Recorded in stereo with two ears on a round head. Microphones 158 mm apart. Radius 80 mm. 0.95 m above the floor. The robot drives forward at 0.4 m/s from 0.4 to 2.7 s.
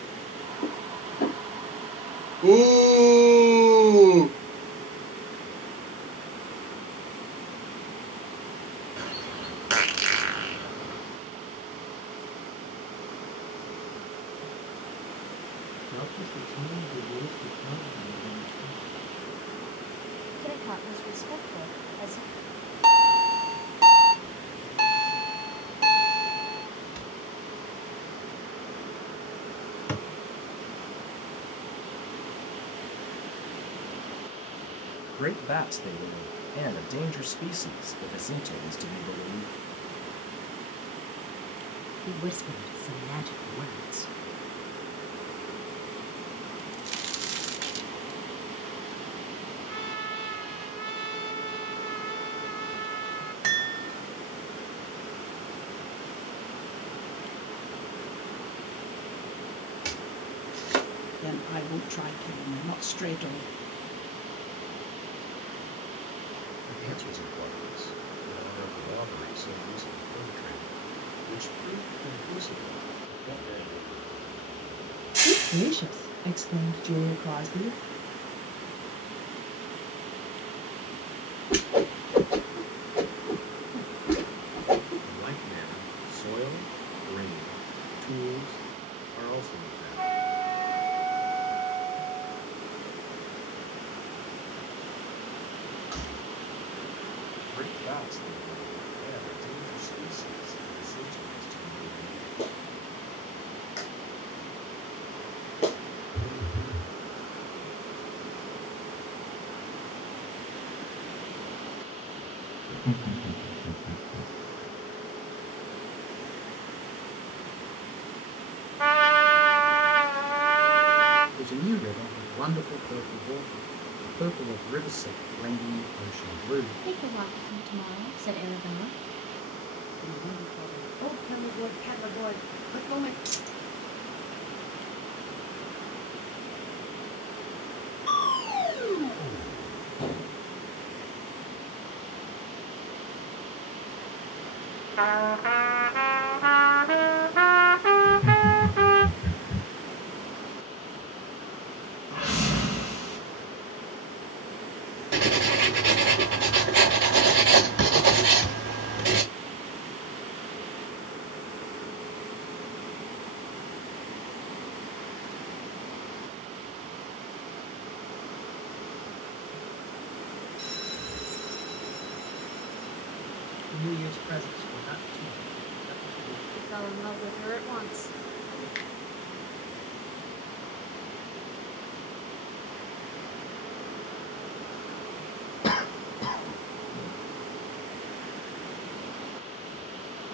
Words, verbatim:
Ooh. Kittycat was respectful as he Great bats they were, and a dangerous species, if Jacinto is to be believed. He whispered some magical words. Then I won't try killing them, not straight on. The answers inquiries, in honor of the robbery so recently perpetrated, which proved conclusively that that man lived. Good gracious, exclaimed Julia Crosby. In like manner, soil, grain, tools are also in fact. Great bats they were, and a dangerous species, if Jacinto is to be believed. There's a new river with wonderful purple water. The purple of Riverside blending with ocean blue. Take a walk with me tomorrow, said Arabella. In wonder trouble. Oh, pedal boy, pedal boy, let go my... New Year's presents were not too much. He fell in love with her at once.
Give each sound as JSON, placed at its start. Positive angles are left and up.
{"t": 0.6, "sound": "dishes clattering", "side_deg": 60, "distance_m": 1.2}
{"t": 2.4, "sound": "a shout", "side_deg": -35, "distance_m": 0.7}
{"t": 9.0, "sound": "a bird", "side_deg": -15, "distance_m": 1.1}
{"t": 15.9, "sound": "a man speaking", "side_deg": 30, "distance_m": 3.0}
{"t": 20.4, "sound": "a woman speaking", "side_deg": -15, "distance_m": 0.6}
{"t": 22.3, "sound": "a bell", "side_deg": -20, "distance_m": 1.0}
{"t": 24.2, "sound": "a bell", "side_deg": -35, "distance_m": 1.6}
{"t": 26.9, "sound": "a thud", "side_deg": -55, "distance_m": 1.4}
{"t": 29.9, "sound": "a thud", "side_deg": 10, "distance_m": 0.7}
{"t": 35.2, "sound": "a man speaking", "side_deg": 45, "distance_m": 0.7}
{"t": 42.1, "sound": "a woman speaking", "side_deg": -10, "distance_m": 0.7}
{"t": 46.6, "sound": "a crack", "side_deg": -65, "distance_m": 0.5}
{"t": 49.7, "sound": "a trumpet", "side_deg": 15, "distance_m": 3.5}
{"t": 53.4, "sound": "a chime", "side_deg": -75, "distance_m": 1.2}
{"t": 59.9, "sound": "chopping", "side_deg": -65, "distance_m": 1.0}
{"t": 61.2, "sound": "a woman speaking", "side_deg": 45, "distance_m": 1.0}
{"t": 66.7, "sound": "a man speaking", "side_deg": -55, "distance_m": 1.4}
{"t": 73.3, "sound": "a rattle", "side_deg": -45, "distance_m": 1.8}
{"t": 75.2, "sound": "a woman speaking", "side_deg": -25, "distance_m": 0.7}
{"t": 81.5, "sound": "a whoosh", "side_deg": -10, "distance_m": 1.7}
{"t": 85.0, "sound": "a man speaking", "side_deg": -75, "distance_m": 1.3}
{"t": 90.0, "sound": "a flute", "side_deg": -30, "distance_m": 0.7}
{"t": 95.9, "sound": "keys jangling", "side_deg": -20, "distance_m": 2.0}
{"t": 97.5, "sound": "a man speaking", "side_deg": 20, "distance_m": 2.5}
{"t": 102.4, "sound": "a clap", "side_deg": 35, "distance_m": 1.4}
{"t": 106.2, "sound": "a phone buzzing", "side_deg": -30, "distance_m": 0.7}
{"t": 112.7, "sound": "laughter", "side_deg": 25, "distance_m": 1.3}
{"t": 118.8, "sound": "a trumpet", "side_deg": 0, "distance_m": 2.5}
{"t": 121.4, "sound": "a man speaking", "side_deg": -15, "distance_m": 0.9}
{"t": 126.8, "sound": "a woman speaking", "side_deg": -50, "distance_m": 0.8}
{"t": 130.0, "sound": "a woman speaking", "side_deg": 40, "distance_m": 1.2}
{"t": 133.2, "sound": "a dropped coin", "side_deg": -25, "distance_m": 1.1}
{"t": 138.1, "sound": "crushing", "side_deg": 30, "distance_m": 0.6}
{"t": 145.0, "sound": "a trumpet", "side_deg": -65, "distance_m": 0.9}
{"t": 148.1, "sound": "laughter", "side_deg": 10, "distance_m": 4.0}
{"t": 152.1, "sound": "a whoosh", "side_deg": 40, "distance_m": 3.0}
{"t": 155.1, "sound": "writing", "side_deg": -70, "distance_m": 1.5}
{"t": 158.4, "sound": "a thud", "side_deg": 40, "distance_m": 3.5}
{"t": 170.6, "sound": "a bell", "side_deg": -70, "distance_m": 1.6}
{"t": 173.7, "sound": "a man speaking", "side_deg": -70, "distance_m": 1.8}
{"t": 176.5, "sound": "a woman speaking", "side_deg": 5, "distance_m": 0.8}
{"t": 178.8, "sound": "a finger snap", "side_deg": 55, "distance_m": 1.0}
{"t": 185.6, "sound": "a cough", "side_deg": 35, "distance_m": 1.1}